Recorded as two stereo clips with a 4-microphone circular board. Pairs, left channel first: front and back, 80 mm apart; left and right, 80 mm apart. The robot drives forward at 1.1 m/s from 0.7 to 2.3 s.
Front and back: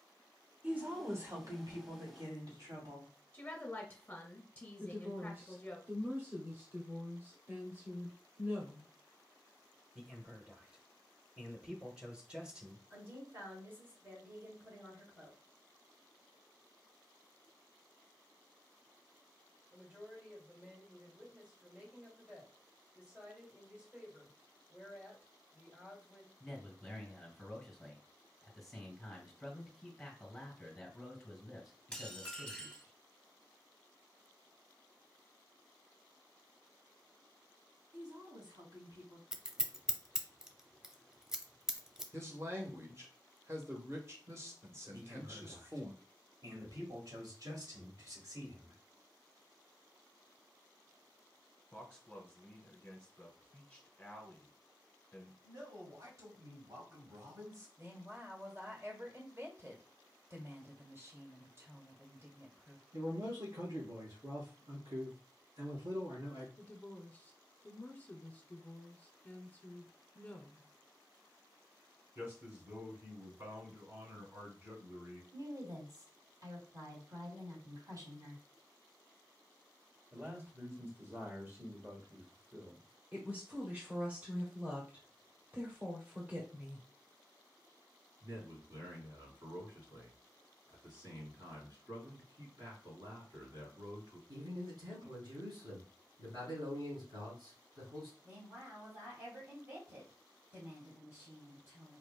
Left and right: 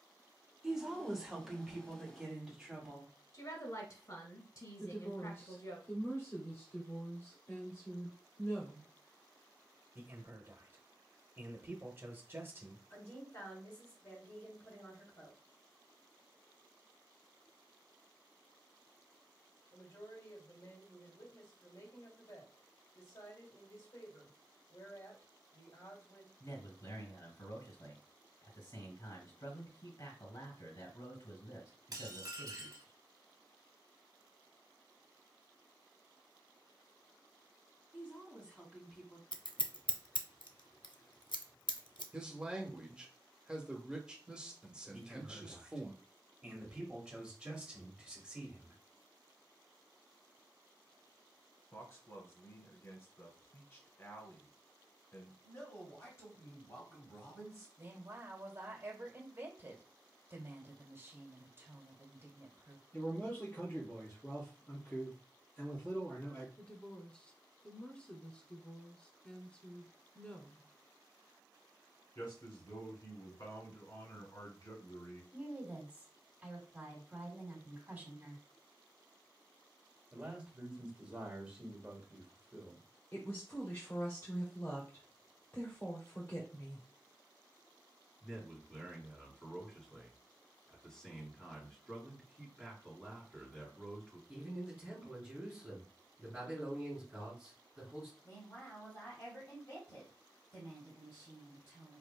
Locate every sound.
0.6 s a woman speaking: 160° right, 1.2 m; by 3.1 s 175° right, 2.5 m
3.3 s a woman speaking: 65° left, 1.3 m
4.8 s a woman speaking: 130° left, 1.2 m
9.9 s a man speaking: 110° right, 0.8 m
12.9 s a woman speaking: 130° left, 2.5 m
19.7 s a woman speaking: 110° left, 2 m
26.4 s a man speaking: 85° left, 2 m
31.9 s dishes clattering: 75° right, 0.9 m
37.9 s a woman speaking: 165° left, 2.5 m
39.3 s scissors: 100° left, 0.6 m
42.1 s a man speaking: 165° right, 0.9 m
44.9 s a man speaking: 165° right, 1.7 m
51.7 s a man speaking: 65° left, 1.4 m
55.4 s a man speaking: 140° left, 2 m
57.8 s a woman speaking: 135° right, 1.6 m
62.9 s a man speaking: 155° left, 2.5 m
66.6 s a woman speaking: 35° left, 0.9 m
72.2 s a man speaking: 120° left, 2.5 m
75.3 s a woman speaking: 160° right, 2.5 m
80.1 s a man speaking: 155° right, 1.6 m
83.1 s a woman speaking: 130° left, 1.3 m
88.2 s a man speaking: 170° left, 3 m
94.3 s a man speaking: 175° right, 3 m
98.2 s a woman speaking: 130° left, 2.0 m